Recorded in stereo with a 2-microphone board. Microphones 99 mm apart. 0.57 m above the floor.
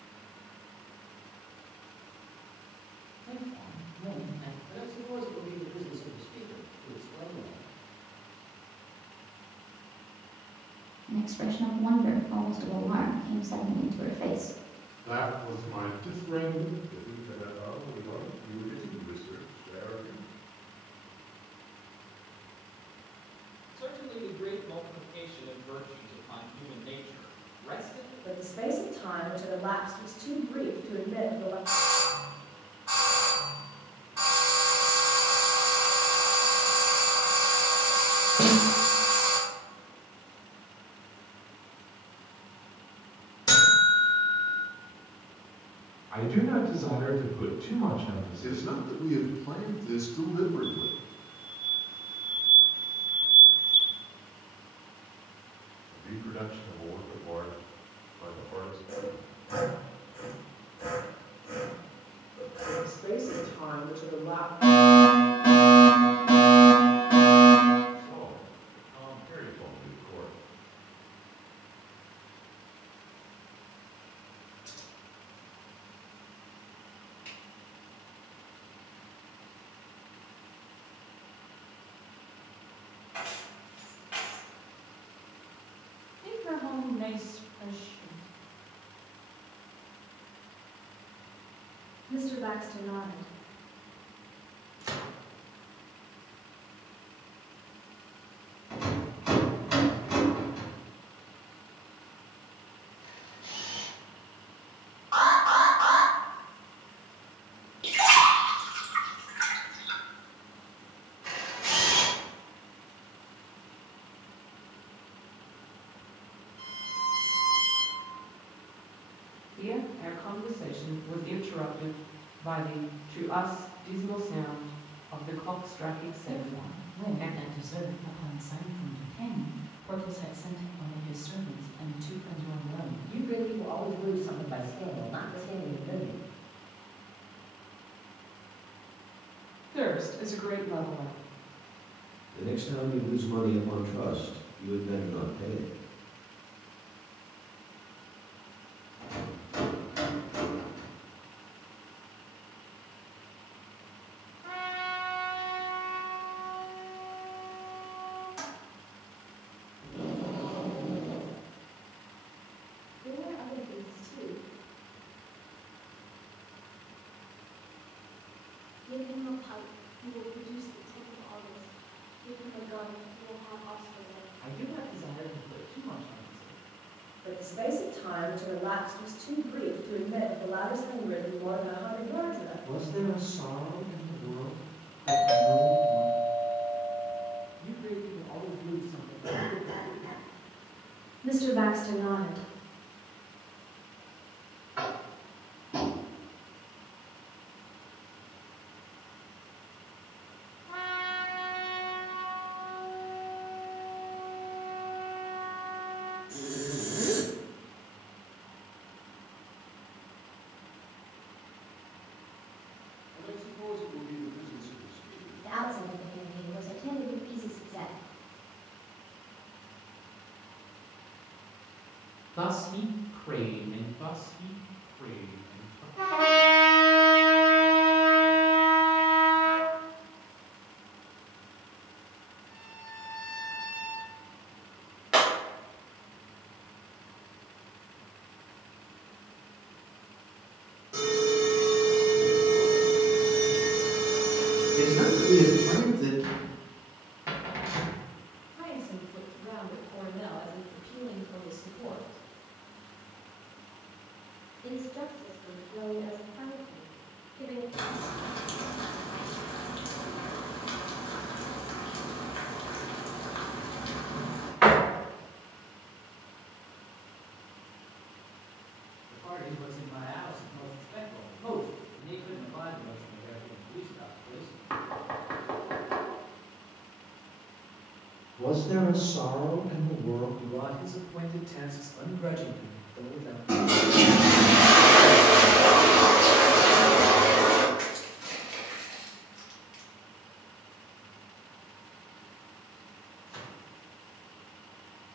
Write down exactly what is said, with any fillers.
And that's the voice that will be the business of the speaker, to explain all that. An expression of wonder, almost of alarm, came suddenly into her face. That was my different... You were getting research there. Certainly the great multiplication of virtues upon human nature rested... But the space of time which had elapsed was too brief to admit of the... I do not desire to put too much emphasis. It's not that we have planned this deliberately. The reproduction of a work of art by the artist. The space of time which had elapsed. Slowly, um, very slowly, of course. Nice question. Mister Baxter nodded. Here, our conversation was interrupted by the, to us, dismal sound of the clock striking seven. Therefore, when, and at dessert, upon signing from D'Artagnan, Porthos had sent one of his servants, and the two friends were alone. You great people always lose something by scandal, notwithstanding admitting it. Thirst is a great leveler. The next time you lose money upon trust, you had better not pay it. Give him a pipe, he will produce the tip of August. Give him a gun, he will haunt Oscar then. I do not desire to put too much emphasis. But the space of time which had elapsed was too brief to admit of the latter's having ridden more than a hundred yards of it. Was there a sorrow in the world that no one... You great people always lose something. Mister Baxter nodded. The outset of the campaign was attended with easy success. Thus he prayed, and thus he prayed, and thus... It's not that we have planned it. Hyacinth looked round at Coronel as if appealing for his support. Instruct system known as Franklin, giving... The party what's in my house is most respectable. Most. And they couldn't abide the notion of there being police about the place. Was there a sorrow in the world? He wrought his appointed tasks ungrudgingly, though without...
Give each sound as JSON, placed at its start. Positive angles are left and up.
{"t": 3.3, "sound": "a woman speaking", "side_deg": -35, "distance_m": 1.0}
{"t": 4.7, "sound": "a man speaking", "side_deg": -5, "distance_m": 1.8}
{"t": 11.1, "sound": "a woman speaking", "side_deg": -35, "distance_m": 0.7}
{"t": 15.1, "sound": "a man speaking", "side_deg": -35, "distance_m": 1.1}
{"t": 16.9, "sound": "a man speaking", "side_deg": -45, "distance_m": 1.6}
{"t": 23.8, "sound": "a man speaking", "side_deg": 10, "distance_m": 1.8}
{"t": 28.2, "sound": "a woman speaking", "side_deg": -10, "distance_m": 1.3}
{"t": 31.6, "sound": "a doorbell", "side_deg": -25, "distance_m": 1.5}
{"t": 38.4, "sound": "a snare drum", "side_deg": -5, "distance_m": 1.7}
{"t": 43.5, "sound": "a buzzer", "side_deg": 40, "distance_m": 1.1}
{"t": 46.1, "sound": "a man speaking", "side_deg": 5, "distance_m": 1.9}
{"t": 48.4, "sound": "a man speaking", "side_deg": 30, "distance_m": 0.6}
{"t": 50.6, "sound": "an explosion", "side_deg": 5, "distance_m": 1.7}
{"t": 55.9, "sound": "a man speaking", "side_deg": -5, "distance_m": 1.1}
{"t": 58.9, "sound": "sawing", "side_deg": 60, "distance_m": 0.8}
{"t": 62.6, "sound": "a woman speaking", "side_deg": 50, "distance_m": 1.0}
{"t": 64.6, "sound": "a fire alarm", "side_deg": 15, "distance_m": 1.7}
{"t": 67.9, "sound": "a man speaking", "side_deg": 25, "distance_m": 1.3}
{"t": 74.7, "sound": "scissors", "side_deg": 30, "distance_m": 1.2}
{"t": 77.2, "sound": "a finger snap", "side_deg": 20, "distance_m": 1.4}
{"t": 83.1, "sound": "keys jangling", "side_deg": -15, "distance_m": 1.2}
{"t": 86.2, "sound": "a woman speaking", "side_deg": 5, "distance_m": 1.1}
{"t": 92.1, "sound": "a woman speaking", "side_deg": 10, "distance_m": 1.5}
{"t": 94.8, "sound": "a gunshot", "side_deg": -30, "distance_m": 0.5}
{"t": 98.7, "sound": "a rattle", "side_deg": -5, "distance_m": 1.9}
{"t": 103.0, "sound": "a camera shutter", "side_deg": 55, "distance_m": 0.6}
{"t": 105.1, "sound": "an alarm", "side_deg": -45, "distance_m": 0.7}
{"t": 107.8, "sound": "a splash", "side_deg": -5, "distance_m": 1.4}
{"t": 111.2, "sound": "a camera shutter", "side_deg": -5, "distance_m": 1.6}
{"t": 116.6, "sound": "a violin", "side_deg": -75, "distance_m": 0.8}
{"t": 119.6, "sound": "a woman speaking", "side_deg": -15, "distance_m": 1.0}
{"t": 126.3, "sound": "a woman speaking", "side_deg": -5, "distance_m": 1.0}
{"t": 133.1, "sound": "a man speaking", "side_deg": 20, "distance_m": 1.6}
{"t": 139.7, "sound": "a woman speaking", "side_deg": 10, "distance_m": 1.1}
{"t": 142.3, "sound": "a man speaking", "side_deg": -20, "distance_m": 1.6}
{"t": 149.0, "sound": "a rattle", "side_deg": -35, "distance_m": 1.0}
{"t": 154.4, "sound": "a trumpet", "side_deg": 60, "distance_m": 0.8}
{"t": 158.4, "sound": "a toilet flushing", "side_deg": -5, "distance_m": 0.7}
{"t": 159.8, "sound": "tape being pulled", "side_deg": -15, "distance_m": 1.2}
{"t": 163.0, "sound": "a woman speaking", "side_deg": 5, "distance_m": 1.0}
{"t": 168.9, "sound": "a woman speaking", "side_deg": -35, "distance_m": 0.9}
{"t": 174.4, "sound": "a man speaking", "side_deg": -5, "distance_m": 1.0}
{"t": 177.2, "sound": "a woman speaking", "side_deg": -60, "distance_m": 1.5}
{"t": 182.6, "sound": "a woman speaking", "side_deg": -20, "distance_m": 1.5}
{"t": 185.1, "sound": "a doorbell", "side_deg": 15, "distance_m": 1.0}
{"t": 187.6, "sound": "a man speaking", "side_deg": 20, "distance_m": 0.7}
{"t": 189.2, "sound": "a cough", "side_deg": -30, "distance_m": 1.0}
{"t": 191.2, "sound": "a woman speaking", "side_deg": 5, "distance_m": 1.8}
{"t": 194.8, "sound": "tapping", "side_deg": -20, "distance_m": 0.7}
{"t": 200.7, "sound": "a trumpet", "side_deg": 50, "distance_m": 0.5}
{"t": 206.3, "sound": "a zipper", "side_deg": -15, "distance_m": 0.9}
{"t": 213.2, "sound": "a man speaking", "side_deg": 5, "distance_m": 0.9}
{"t": 215.4, "sound": "a woman speaking", "side_deg": 10, "distance_m": 0.7}
{"t": 222.4, "sound": "a man speaking", "side_deg": 25, "distance_m": 0.7}
{"t": 224.0, "sound": "a man speaking", "side_deg": 25, "distance_m": 0.6}
{"t": 226.0, "sound": "a trumpet", "side_deg": 50, "distance_m": 1.2}
{"t": 232.5, "sound": "a violin", "side_deg": 15, "distance_m": 1.8}
{"t": 235.1, "sound": "breaking glass", "side_deg": -5, "distance_m": 0.8}
{"t": 240.9, "sound": "an alarm", "side_deg": -25, "distance_m": 1.1}
{"t": 244.8, "sound": "a man speaking", "side_deg": -40, "distance_m": 1.0}
{"t": 246.2, "sound": "a cupboard door", "side_deg": -25, "distance_m": 0.7}
{"t": 248.6, "sound": "a woman speaking", "side_deg": -15, "distance_m": 1.2}
{"t": 254.6, "sound": "a woman speaking", "side_deg": -25, "distance_m": 1.1}
{"t": 257.7, "sound": "frying", "side_deg": 60, "distance_m": 0.6}
{"t": 264.6, "sound": "a door slam", "side_deg": 5, "distance_m": 1.2}
{"t": 269.1, "sound": "a man speaking", "side_deg": 5, "distance_m": 1.3}
{"t": 274.7, "sound": "knocking", "side_deg": 15, "distance_m": 0.6}
{"t": 278.4, "sound": "a woman speaking", "side_deg": 50, "distance_m": 1.1}
{"t": 280.4, "sound": "a man speaking", "side_deg": -5, "distance_m": 1.5}
{"t": 283.5, "sound": "a toilet flushing", "side_deg": -15, "distance_m": 1.0}
{"t": 287.8, "sound": "crushing", "side_deg": -5, "distance_m": 1.1}
{"t": 293.3, "sound": "a gunshot", "side_deg": -35, "distance_m": 1.6}